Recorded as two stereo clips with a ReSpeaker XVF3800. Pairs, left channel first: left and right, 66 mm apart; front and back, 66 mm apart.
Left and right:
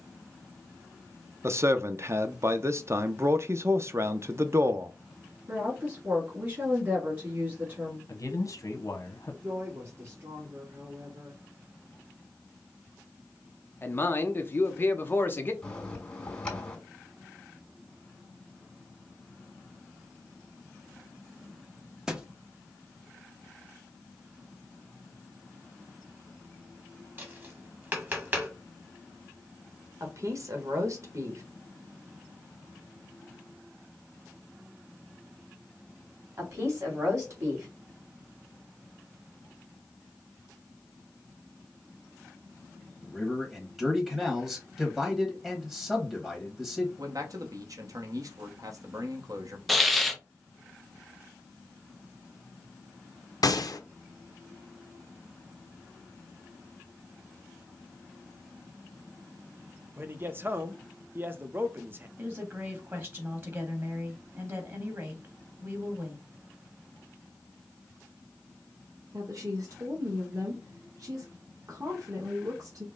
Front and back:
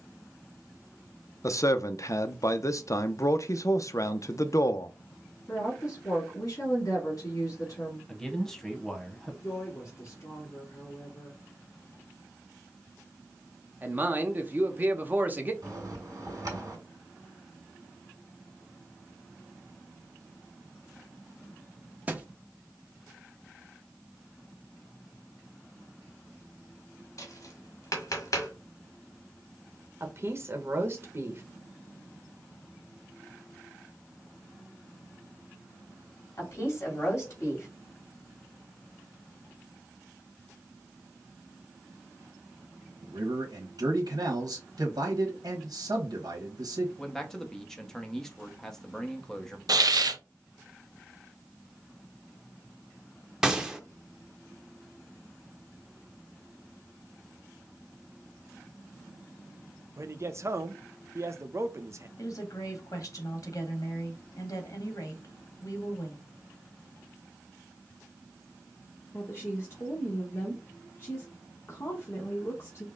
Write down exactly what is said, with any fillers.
A servant had by this time brought his horse round to the door. Throughout this work we shall endeavor to use the term a given straight wire. Joy was the stronger, however. And mind, if you appear before us again... A piece of roast beef. A piece of roast beef. River and dirty canals divided and subdivided the city. Went back to the beach and turning eastward past the burning enclosure. When he gets home, he has the rope in his hand. It is a grave question altogether, Mary, and at any rate, we will win. Now that she has told me of them, she confidently looks to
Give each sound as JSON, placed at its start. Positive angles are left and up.
{"t": 1.4, "sound": "a man speaking", "azimuth_deg": -40, "distance_m": 0.5}
{"t": 5.5, "sound": "a woman speaking", "azimuth_deg": -40, "distance_m": 2.0}
{"t": 8.1, "sound": "a man speaking", "azimuth_deg": 80, "distance_m": 1.0}
{"t": 9.4, "sound": "a woman speaking", "azimuth_deg": -40, "distance_m": 3.0}
{"t": 13.8, "sound": "a man speaking", "azimuth_deg": 130, "distance_m": 0.7}
{"t": 15.6, "sound": "a bell", "azimuth_deg": 165, "distance_m": 1.9}
{"t": 22.1, "sound": "a thud", "azimuth_deg": -160, "distance_m": 0.7}
{"t": 27.2, "sound": "tapping", "azimuth_deg": -30, "distance_m": 1.4}
{"t": 30.0, "sound": "a woman speaking", "azimuth_deg": -125, "distance_m": 0.9}
{"t": 36.4, "sound": "a woman speaking", "azimuth_deg": -50, "distance_m": 3.0}
{"t": 43.0, "sound": "a man speaking", "azimuth_deg": 180, "distance_m": 1.3}
{"t": 47.0, "sound": "a man speaking", "azimuth_deg": -80, "distance_m": 0.9}
{"t": 49.7, "sound": "a hiss", "azimuth_deg": 180, "distance_m": 0.6}
{"t": 53.4, "sound": "a gunshot", "azimuth_deg": 100, "distance_m": 0.7}
{"t": 60.0, "sound": "a man speaking", "azimuth_deg": -140, "distance_m": 0.7}
{"t": 62.2, "sound": "a woman speaking", "azimuth_deg": -35, "distance_m": 1.6}
{"t": 69.1, "sound": "a woman speaking", "azimuth_deg": -50, "distance_m": 1.2}